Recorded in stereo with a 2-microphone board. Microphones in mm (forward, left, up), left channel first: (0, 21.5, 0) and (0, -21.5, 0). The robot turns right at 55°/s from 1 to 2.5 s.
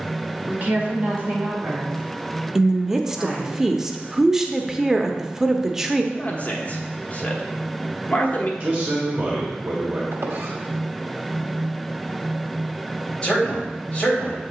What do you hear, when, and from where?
0.5 s a woman speaking: 105° right, 1.5 m; by 3.5 s 25° right, 1.5 m
2.5 s a woman speaking: 10° right (ahead or behind), 0.6 m
6.1 s a man speaking: 35° left (ahead or behind), 1.2 m
8.6 s a man speaking: 30° right (ahead or behind), 1.6 m
10.1 s a squeak: 65° right (ahead or behind), 0.9 m
13.2 s a man speaking: 20° left (ahead or behind), 3 m